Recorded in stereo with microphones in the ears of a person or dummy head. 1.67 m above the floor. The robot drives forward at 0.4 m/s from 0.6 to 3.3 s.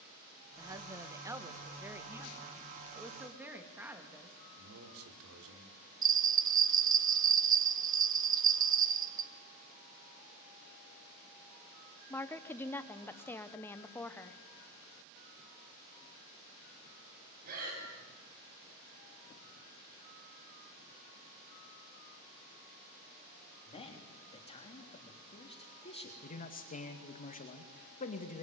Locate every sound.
0.6 s a woman speaking: 15° right (ahead or behind), 1.3 m; by 4.4 s 10° right (ahead or behind), 2.5 m
4.6 s a man speaking: 75° right (ahead or behind), 3.5 m
6.0 s a bell: 20° right (ahead or behind), 1.0 m
12.1 s a woman speaking: 15° left (ahead or behind), 1.1 m
17.4 s breathing: 50° right (ahead or behind), 8.5 m
23.6 s a man speaking: 30° left (ahead or behind), 3.5 m
26.2 s a man speaking: 45° left (ahead or behind), 2 m